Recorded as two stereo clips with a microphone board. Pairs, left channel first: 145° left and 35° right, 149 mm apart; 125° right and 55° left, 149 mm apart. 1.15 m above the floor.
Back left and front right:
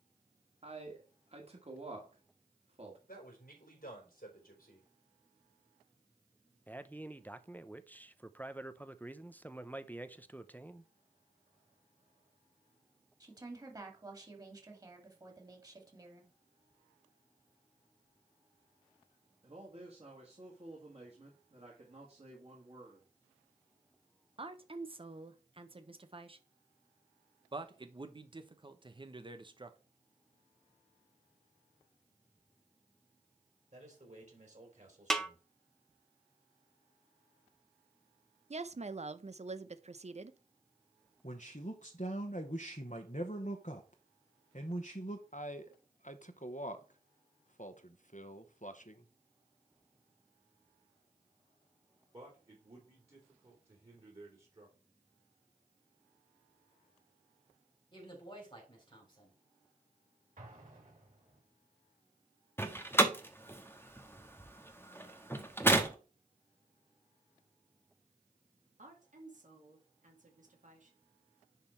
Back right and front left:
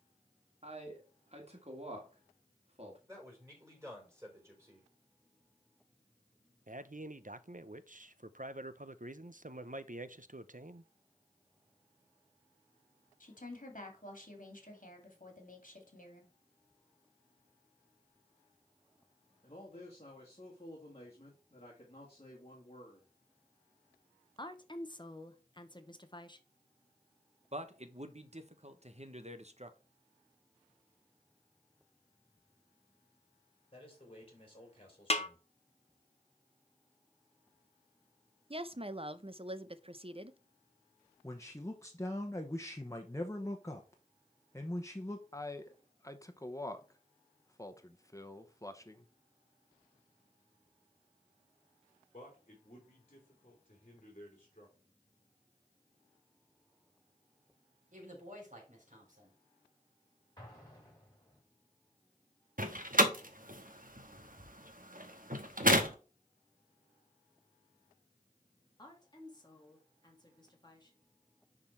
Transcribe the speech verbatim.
I I took a walk, faltered. That was neatly done, said the gypsy. Had he any document which, for private or public reasons, someone might be anxious to obtain? She turned her back while she arranged her hair before the makeshift mirror. At all this, I was so full of amazement that I could not say one word. Heart and soul, answered Mister Fyshe. But it would be difficult to hinder their destruction. That is the way to Miss Oldcastle's room. Yes, my love, Miss Elizabeth proceeded. When she looks down, I wish she might never look up. And when she looked... I, I took a walk, faltered Phil, flushing. But it would be difficult to hinder their destruction. Even the boys like Miss Thompson. Heart and soul, answered Mister Fyshe.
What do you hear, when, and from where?
0.6 s a man speaking: 10° left, 1.6 m
3.1 s a man speaking: 125° left, 4 m
6.7 s a man speaking: 70° left, 0.6 m
13.2 s a woman speaking: 100° right, 2.5 m
19.4 s a man speaking: 80° right, 2 m
24.4 s a woman speaking: 75° right, 0.9 m
27.5 s a man speaking: 20° left, 0.9 m
33.7 s a man speaking: 75° right, 4 m
35.1 s a snare drum: 130° right, 0.9 m
38.5 s a woman speaking: 5° left, 0.6 m
41.2 s a man speaking: 170° left, 0.8 m
45.3 s a man speaking: 170° left, 0.9 m
52.1 s a man speaking: 80° right, 3 m
57.9 s a woman speaking: 90° left, 3.5 m
60.4 s an explosion: 65° right, 5.5 m
62.6 s a door slam: 70° left, 1.0 m
68.8 s a woman speaking: 65° right, 2.5 m